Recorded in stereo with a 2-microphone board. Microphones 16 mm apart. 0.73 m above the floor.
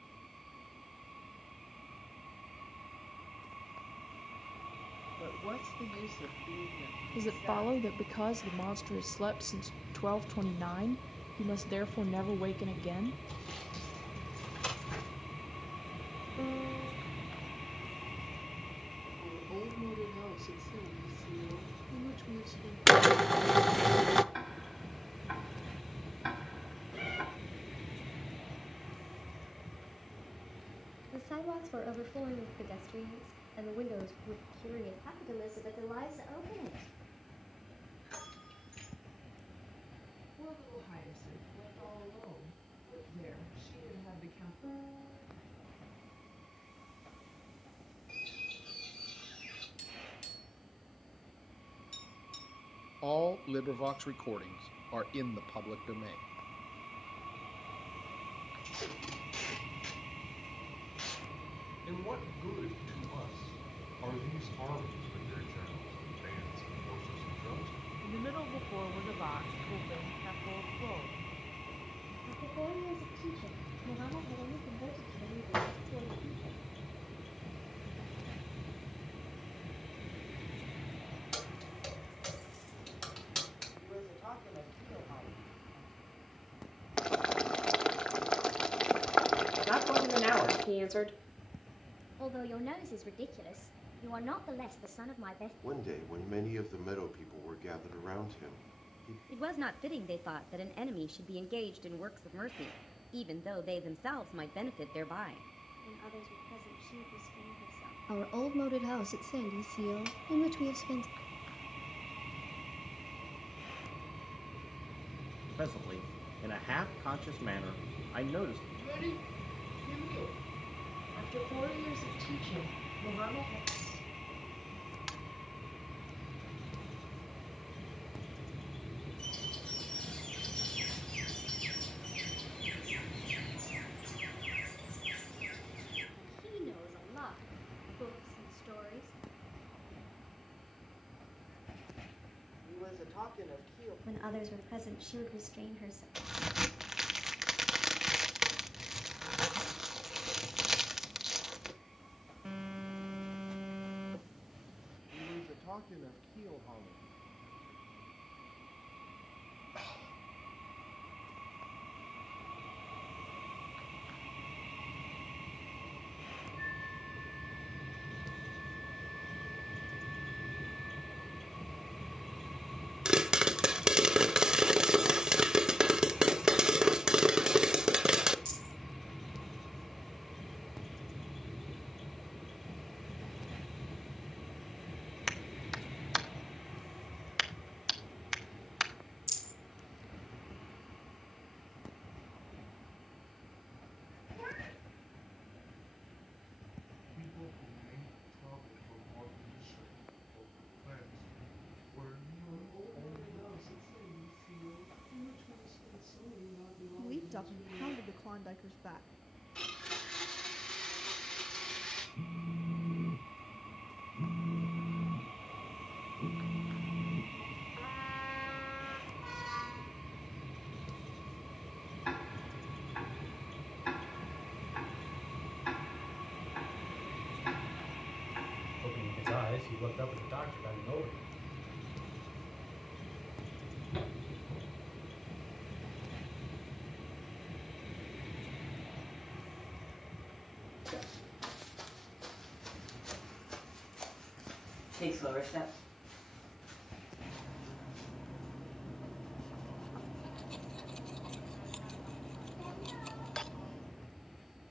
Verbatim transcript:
But what's the use of being a Does it follow that because the monster has slept since twelve twenty-nine, he must therefore never waken again? Our old motor house in San Isidro, in which we have spent... The sidewalks were overflowing with pedestrians, and the windows with curious. How did Elizabeth Eliza open it? Poor little Hyacinth, left all alone. There, she had had the count. All LibriVox recordings are in the public domain. And what good to us are these armies with their generals and bands of horses and drugs? In the middle of the floor was a box, open, half full of clothes. After four years of teaching, Muhammad had only converted to believing forty people. He was a talking mosquito house. Not more than an hour, he answered. Although your nose is ridiculous, you are not the less the son of my best... One day, when many of the meadow people were gathered around him, he... It was not fitting, they thought, that an enemy should be engaged in works of mercy, even though they themselves might benefit thereby. When others were present, she would restrain herself. Our old moated house at Sandy Seal, in which we have spent... Presently, in a half-conscious manner, I noticed... Ready? Give me up. After four years of teaching, Muhammad had... And he knows a lot. Books and stories. He was a talking of Keel. When others were present, she would restrain herself. He was a talking of Keel Holland, answered Holmes. People who made trouble for moderation of the plants were your old house at Sandy Seal, in which we have spent so many naughty hours. He leaped up and pounded the Klondiker's back. Opening his eyes, he looked up at the doctor bending over him. Take slower steps.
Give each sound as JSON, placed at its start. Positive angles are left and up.
{"t": 5.2, "sound": "a woman speaking", "side_deg": 40, "distance_m": 1.2}
{"t": 7.2, "sound": "a woman speaking", "side_deg": 35, "distance_m": 0.5}
{"t": 13.3, "sound": "sawing", "side_deg": 75, "distance_m": 7.0}
{"t": 16.4, "sound": "a piano", "side_deg": -15, "distance_m": 0.5}
{"t": 19.2, "sound": "a woman speaking", "side_deg": -15, "distance_m": 2.0}
{"t": 22.9, "sound": "a drill", "side_deg": 15, "distance_m": 0.6}
{"t": 24.3, "sound": "ticking", "side_deg": -10, "distance_m": 2.0}
{"t": 26.9, "sound": "a cat meowing", "side_deg": 0, "distance_m": 5.5}
{"t": 31.1, "sound": "a woman speaking", "side_deg": -25, "distance_m": 1.6}
{"t": 35.0, "sound": "a woman speaking", "side_deg": 45, "distance_m": 2.0}
{"t": 38.0, "sound": "a bell", "side_deg": 55, "distance_m": 3.0}
{"t": 40.4, "sound": "a woman speaking", "side_deg": 60, "distance_m": 7.0}
{"t": 44.6, "sound": "a piano", "side_deg": 20, "distance_m": 2.5}
{"t": 48.1, "sound": "a bird", "side_deg": 70, "distance_m": 1.6}
{"t": 49.8, "sound": "tapping", "side_deg": 80, "distance_m": 3.5}
{"t": 53.0, "sound": "a man speaking", "side_deg": 30, "distance_m": 0.6}
{"t": 58.6, "sound": "tape being pulled", "side_deg": 55, "distance_m": 2.0}
{"t": 61.9, "sound": "a man speaking", "side_deg": 45, "distance_m": 3.0}
{"t": 68.0, "sound": "a woman speaking", "side_deg": -20, "distance_m": 0.9}
{"t": 72.3, "sound": "a woman speaking", "side_deg": 65, "distance_m": 1.7}
{"t": 75.5, "sound": "a door slam", "side_deg": 80, "distance_m": 5.0}
{"t": 81.3, "sound": "keys jangling", "side_deg": 35, "distance_m": 3.5}
{"t": 83.8, "sound": "a man speaking", "side_deg": 70, "distance_m": 4.5}
{"t": 87.0, "sound": "boiling", "side_deg": 75, "distance_m": 0.7}
{"t": 89.7, "sound": "a woman speaking", "side_deg": 55, "distance_m": 2.5}
{"t": 92.2, "sound": "a man speaking", "side_deg": 30, "distance_m": 1.3}
{"t": 95.6, "sound": "a man speaking", "side_deg": 50, "distance_m": 1.8}
{"t": 99.3, "sound": "a woman speaking", "side_deg": -40, "distance_m": 0.6}
{"t": 105.8, "sound": "a woman speaking", "side_deg": 55, "distance_m": 2.5}
{"t": 108.1, "sound": "a woman speaking", "side_deg": 35, "distance_m": 0.9}
{"t": 110.1, "sound": "a snare drum", "side_deg": -75, "distance_m": 0.9}
{"t": 115.6, "sound": "a man speaking", "side_deg": -50, "distance_m": 0.8}
{"t": 118.7, "sound": "a child speaking", "side_deg": 60, "distance_m": 8.5}
{"t": 121.2, "sound": "a woman speaking", "side_deg": 60, "distance_m": 8.0}
{"t": 123.7, "sound": "a dropped coin", "side_deg": 80, "distance_m": 2.5}
{"t": 125.1, "sound": "a ringtone", "side_deg": -5, "distance_m": 0.8}
{"t": 129.2, "sound": "a bird", "side_deg": 60, "distance_m": 1.6}
{"t": 136.2, "sound": "a woman speaking", "side_deg": 40, "distance_m": 2.5}
{"t": 142.7, "sound": "a man speaking", "side_deg": 50, "distance_m": 2.0}
{"t": 144.1, "sound": "a woman speaking", "side_deg": -40, "distance_m": 1.9}
{"t": 146.2, "sound": "a crack", "side_deg": -15, "distance_m": 0.8}
{"t": 152.4, "sound": "a phone buzzing", "side_deg": -30, "distance_m": 0.6}
{"t": 155.1, "sound": "a man speaking", "side_deg": 0, "distance_m": 0.9}
{"t": 159.8, "sound": "breathing", "side_deg": 20, "distance_m": 2.0}
{"t": 166.6, "sound": "a flute", "side_deg": 70, "distance_m": 5.5}
{"t": 173.1, "sound": "a pop", "side_deg": -55, "distance_m": 0.6}
{"t": 178.4, "sound": "a rattle", "side_deg": 50, "distance_m": 6.5}
{"t": 185.3, "sound": "a clap", "side_deg": 15, "distance_m": 1.0}
{"t": 189.3, "sound": "a rattle", "side_deg": 60, "distance_m": 1.8}
{"t": 194.3, "sound": "a cat meowing", "side_deg": 0, "distance_m": 3.0}
{"t": 197.1, "sound": "a man speaking", "side_deg": 55, "distance_m": 5.5}
{"t": 202.4, "sound": "a woman speaking", "side_deg": 65, "distance_m": 4.5}
{"t": 207.0, "sound": "a woman speaking", "side_deg": 5, "distance_m": 0.6}
{"t": 209.6, "sound": "a blender", "side_deg": 70, "distance_m": 2.0}
{"t": 212.2, "sound": "a phone buzzing", "side_deg": 5, "distance_m": 0.6}
{"t": 217.8, "sound": "a trumpet", "side_deg": 60, "distance_m": 1.3}
{"t": 219.1, "sound": "a squeak", "side_deg": 0, "distance_m": 2.0}
{"t": 222.1, "sound": "ticking", "side_deg": 75, "distance_m": 3.5}
{"t": 228.8, "sound": "a man speaking", "side_deg": -5, "distance_m": 3.5}
{"t": 233.9, "sound": "footsteps", "side_deg": 75, "distance_m": 4.5}
{"t": 240.8, "sound": "footsteps", "side_deg": -20, "distance_m": 1.3}
{"t": 247.2, "sound": "cutlery clinking", "side_deg": 50, "distance_m": 0.5}